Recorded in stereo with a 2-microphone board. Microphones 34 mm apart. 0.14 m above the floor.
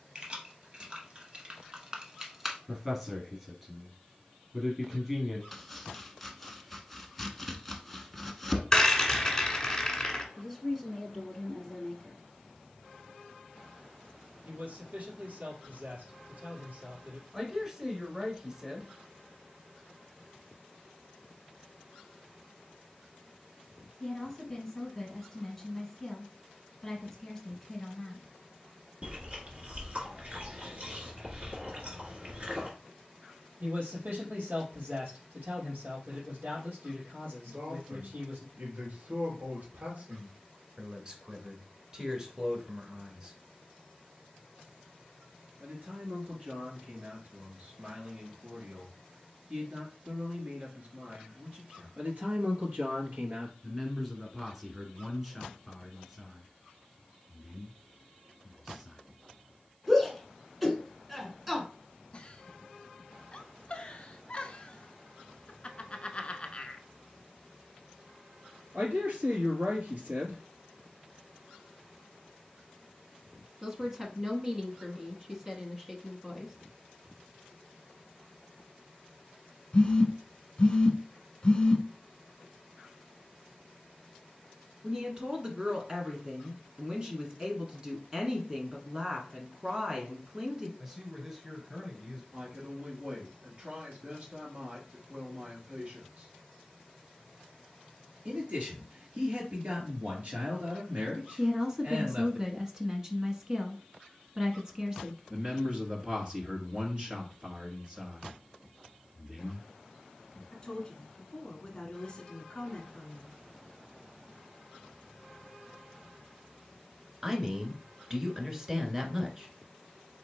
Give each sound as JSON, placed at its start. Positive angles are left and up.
{"t": 0.1, "sound": "keys jangling", "side_deg": -35, "distance_m": 2.0}
{"t": 2.7, "sound": "a man speaking", "side_deg": -10, "distance_m": 1.6}
{"t": 5.5, "sound": "chopping", "side_deg": 0, "distance_m": 0.8}
{"t": 8.7, "sound": "a rattle", "side_deg": 15, "distance_m": 1.4}
{"t": 10.4, "sound": "a woman speaking", "side_deg": -5, "distance_m": 1.1}
{"t": 14.4, "sound": "a man speaking", "side_deg": -65, "distance_m": 2.5}
{"t": 17.3, "sound": "a man speaking", "side_deg": -15, "distance_m": 1.7}
{"t": 24.0, "sound": "a woman speaking", "side_deg": 5, "distance_m": 1.6}
{"t": 29.0, "sound": "chewing", "side_deg": -40, "distance_m": 2.0}
{"t": 33.6, "sound": "a man speaking", "side_deg": -70, "distance_m": 2.5}
{"t": 37.5, "sound": "a man speaking", "side_deg": -50, "distance_m": 2.5}
{"t": 40.8, "sound": "a man speaking", "side_deg": -25, "distance_m": 1.9}
{"t": 45.6, "sound": "a man speaking", "side_deg": -50, "distance_m": 2.0}
{"t": 52.0, "sound": "a man speaking", "side_deg": -55, "distance_m": 2.5}
{"t": 53.6, "sound": "a man speaking", "side_deg": -5, "distance_m": 1.9}
{"t": 59.9, "sound": "a shout", "side_deg": -5, "distance_m": 1.5}
{"t": 62.1, "sound": "a giggle", "side_deg": 30, "distance_m": 0.7}
{"t": 68.7, "sound": "a man speaking", "side_deg": -60, "distance_m": 3.0}
{"t": 73.6, "sound": "a woman speaking", "side_deg": -15, "distance_m": 1.2}
{"t": 79.7, "sound": "a phone buzzing", "side_deg": 30, "distance_m": 1.0}
{"t": 84.8, "sound": "a woman speaking", "side_deg": -25, "distance_m": 1.4}
{"t": 90.8, "sound": "a man speaking", "side_deg": -15, "distance_m": 2.0}
{"t": 92.3, "sound": "a man speaking", "side_deg": -40, "distance_m": 2.0}
{"t": 98.2, "sound": "a man speaking", "side_deg": -55, "distance_m": 3.0}
{"t": 101.4, "sound": "a woman speaking", "side_deg": -20, "distance_m": 1.1}
{"t": 105.3, "sound": "a man speaking", "side_deg": -35, "distance_m": 1.7}
{"t": 110.5, "sound": "a woman speaking", "side_deg": 25, "distance_m": 1.4}
{"t": 117.2, "sound": "a man speaking", "side_deg": -15, "distance_m": 1.4}